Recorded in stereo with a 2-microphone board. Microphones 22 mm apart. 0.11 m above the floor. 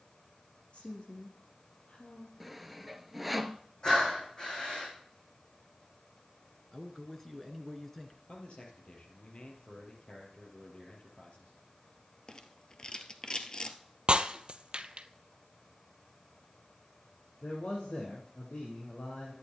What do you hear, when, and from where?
0.7 s a woman speaking: 60° left (ahead or behind), 2.5 m
2.4 s sawing: 5° right (ahead or behind), 0.6 m
3.8 s breathing: 40° left (ahead or behind), 5 m
6.7 s a man speaking: 15° left (ahead or behind), 1.5 m
8.3 s a man speaking: 55° left (ahead or behind), 3.5 m
12.3 s a rattle: 35° left (ahead or behind), 0.8 m
14.1 s breaking glass: 50° right (ahead or behind), 0.6 m
17.4 s a man speaking: 70° left (ahead or behind), 3.5 m